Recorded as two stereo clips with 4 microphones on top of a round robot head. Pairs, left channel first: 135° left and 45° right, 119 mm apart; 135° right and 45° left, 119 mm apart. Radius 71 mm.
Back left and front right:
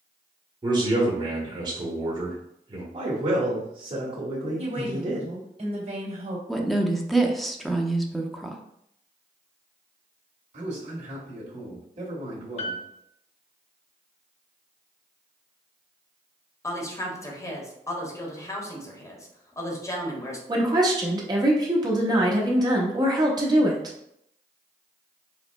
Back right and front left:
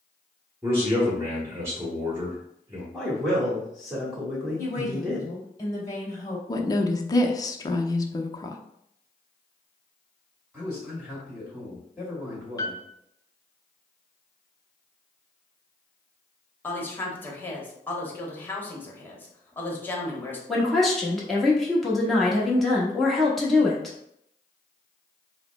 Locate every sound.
0.6 s a man speaking: 15° right, 1.1 m
2.9 s a man speaking: 45° right, 1.4 m
4.6 s a woman speaking: 70° right, 2 m
6.5 s a woman speaking: 140° right, 0.7 m
10.5 s a man speaking: 40° right, 2 m
12.6 s a piano: 170° left, 0.7 m
16.6 s a woman speaking: 170° left, 1.3 m
20.5 s a woman speaking: 45° right, 1.2 m